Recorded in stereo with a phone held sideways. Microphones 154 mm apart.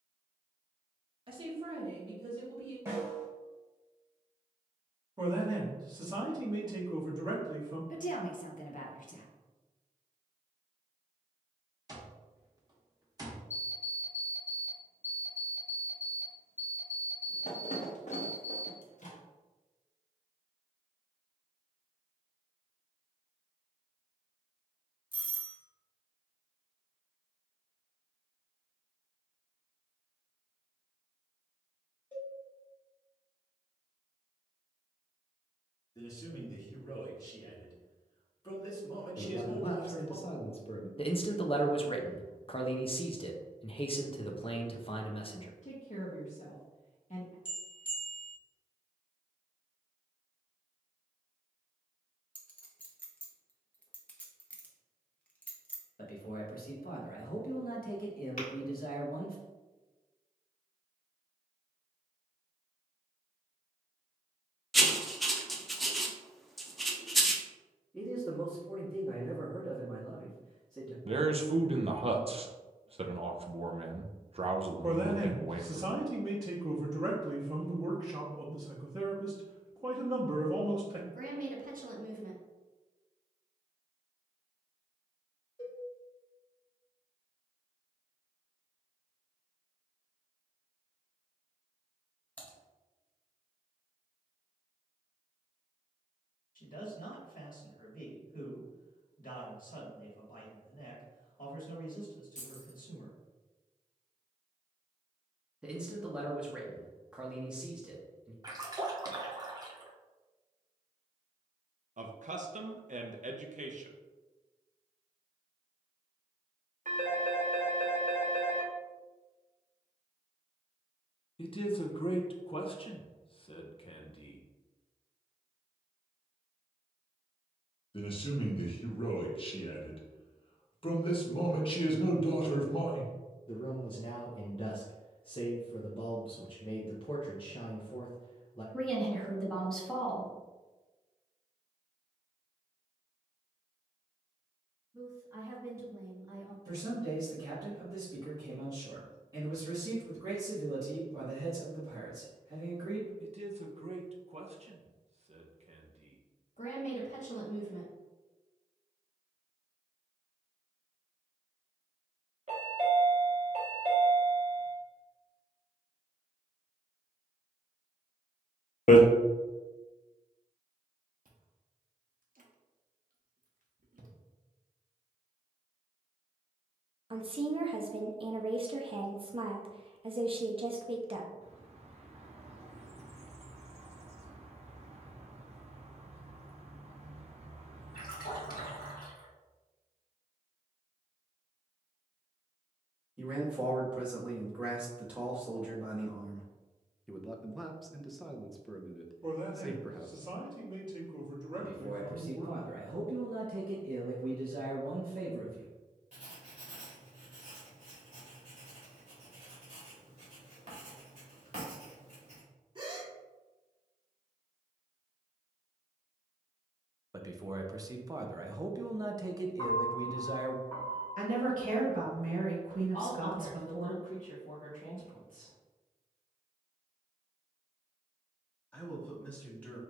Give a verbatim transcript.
I say Friday because it will be. For that end, society may take over directly from. But tell me something about yourself. Then, assuming the heroic, she added, "From this moment she is no longer." The silence burden. The instant the letter was written, Carlini seized it and hastened to the plane to find a messenger. Take care of yourself. And but before I proceed farther, I hope you will not take it ill if we desire one. It is the most sporting thing I have ever heard of in my life. There is food in the huts, said an Oxboar-man, drowsily. For that end, society may take over directly from the workshop of the psychotherapist quite a number of almost... Graham made a petulant movement. She does not fasten her bee, who, dying suddenly of a bite in the neck, offers no resistance to her consumer. The instant the letter was written, Carlini seized it. And... Of custom and education. It is a great question, said Candide. Then, assuming the heroic, she added, "From this moment she is no daughter of mine." The room was now in dusk, save for the bulbs which made the portrait shine forth like... Rian had heard the bombs fall. Booth, I have been to blame. I... For some days the captain of the Speaker came on shore, and was received with great civility by the heads of the pirates, having agreed... It is a great question, said Candide. Graham made a petulant movement. But on seeing her husband, Anna raised her head and smiled as though she had just waked up. He ran forward presently and grasped the tall soldier by the arm. He would let them lapse into silence for a minute. For that Safe, end, perhaps. Society may take over directly. Before I proceed farther, I hope you will not take it ill if we desire one favor of you. But before I proceed farther, I hope you will not take it ill if we desire... I never cared about Mary, Queen of All Scots, before. The little creature for her transports. I will put Mister Dirk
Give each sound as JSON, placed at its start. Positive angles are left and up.
{"t": 1.3, "sound": "a woman speaking", "side_deg": -35, "distance_m": 1.3}
{"t": 2.9, "sound": "a snare drum", "side_deg": -20, "distance_m": 1.6}
{"t": 5.2, "sound": "a man speaking", "side_deg": -30, "distance_m": 1.7}
{"t": 7.9, "sound": "a woman speaking", "side_deg": 65, "distance_m": 0.6}
{"t": 11.9, "sound": "an alarm clock", "side_deg": -25, "distance_m": 1.0}
{"t": 13.5, "sound": "an alarm clock", "side_deg": 55, "distance_m": 0.8}
{"t": 18.8, "sound": "a microwave", "side_deg": 60, "distance_m": 0.9}
{"t": 25.1, "sound": "a doorbell", "side_deg": -30, "distance_m": 0.8}
{"t": 32.1, "sound": "a cowbell", "side_deg": 10, "distance_m": 1.6}
{"t": 36.0, "sound": "a man speaking", "side_deg": 25, "distance_m": 1.6}
{"t": 39.2, "sound": "a man speaking", "side_deg": 45, "distance_m": 0.7}
{"t": 41.0, "sound": "a man speaking", "side_deg": 40, "distance_m": 0.6}
{"t": 45.6, "sound": "a woman speaking", "side_deg": 55, "distance_m": 0.9}
{"t": 47.5, "sound": "a bell", "side_deg": 35, "distance_m": 1.3}
{"t": 52.4, "sound": "a clink", "side_deg": 10, "distance_m": 0.8}
{"t": 56.0, "sound": "a man speaking", "side_deg": 80, "distance_m": 1.1}
{"t": 58.4, "sound": "tapping", "side_deg": 80, "distance_m": 1.9}
{"t": 64.7, "sound": "writing", "side_deg": 0, "distance_m": 0.6}
{"t": 67.9, "sound": "a man speaking", "side_deg": 5, "distance_m": 1.1}
{"t": 71.0, "sound": "a man speaking", "side_deg": -40, "distance_m": 0.5}
{"t": 74.8, "sound": "a man speaking", "side_deg": -25, "distance_m": 0.8}
{"t": 81.1, "sound": "a woman speaking", "side_deg": -70, "distance_m": 1.0}
{"t": 85.6, "sound": "a cowbell", "side_deg": 35, "distance_m": 1.8}
{"t": 92.4, "sound": "typing on a keyboard", "side_deg": 10, "distance_m": 0.9}
{"t": 96.5, "sound": "a man speaking", "side_deg": 70, "distance_m": 1.6}
{"t": 102.3, "sound": "keys jangling", "side_deg": 55, "distance_m": 1.1}
{"t": 105.6, "sound": "a man speaking", "side_deg": -5, "distance_m": 0.8}
{"t": 108.4, "sound": "a splash", "side_deg": -25, "distance_m": 0.7}
{"t": 112.0, "sound": "a man speaking", "side_deg": -55, "distance_m": 0.6}
{"t": 116.8, "sound": "a phone ringing", "side_deg": -60, "distance_m": 1.2}
{"t": 121.4, "sound": "a man speaking", "side_deg": 40, "distance_m": 0.6}
{"t": 127.9, "sound": "a man speaking", "side_deg": 40, "distance_m": 1.0}
{"t": 133.5, "sound": "a man speaking", "side_deg": 35, "distance_m": 0.6}
{"t": 138.7, "sound": "a woman speaking", "side_deg": 5, "distance_m": 1.4}
{"t": 144.9, "sound": "a woman speaking", "side_deg": -20, "distance_m": 1.6}
{"t": 146.7, "sound": "a man speaking", "side_deg": -25, "distance_m": 1.5}
{"t": 153.2, "sound": "a man speaking", "side_deg": -45, "distance_m": 0.7}
{"t": 156.6, "sound": "a woman speaking", "side_deg": 55, "distance_m": 0.9}
{"t": 162.5, "sound": "a chime", "side_deg": -50, "distance_m": 1.5}
{"t": 168.9, "sound": "hammering", "side_deg": 65, "distance_m": 0.6}
{"t": 171.2, "sound": "chewing", "side_deg": -70, "distance_m": 0.9}
{"t": 177.1, "sound": "a woman speaking", "side_deg": -40, "distance_m": 0.7}
{"t": 181.4, "sound": "a bird", "side_deg": -45, "distance_m": 0.7}
{"t": 187.9, "sound": "a splash", "side_deg": 90, "distance_m": 1.6}
{"t": 193.2, "sound": "a man speaking", "side_deg": -10, "distance_m": 1.6}
{"t": 197.1, "sound": "a man speaking", "side_deg": 0, "distance_m": 0.6}
{"t": 199.2, "sound": "a man speaking", "side_deg": -30, "distance_m": 2.0}
{"t": 201.6, "sound": "a man speaking", "side_deg": -75, "distance_m": 0.7}
{"t": 206.1, "sound": "writing", "side_deg": -50, "distance_m": 1.5}
{"t": 212.8, "sound": "a gasp", "side_deg": -30, "distance_m": 0.9}
{"t": 217.1, "sound": "a man speaking", "side_deg": -25, "distance_m": 0.5}
{"t": 219.6, "sound": "a piano", "side_deg": 25, "distance_m": 1.8}
{"t": 221.2, "sound": "a woman speaking", "side_deg": -65, "distance_m": 1.5}
{"t": 222.9, "sound": "a woman speaking", "side_deg": 65, "distance_m": 1.1}
{"t": 228.7, "sound": "a man speaking", "side_deg": 10, "distance_m": 1.4}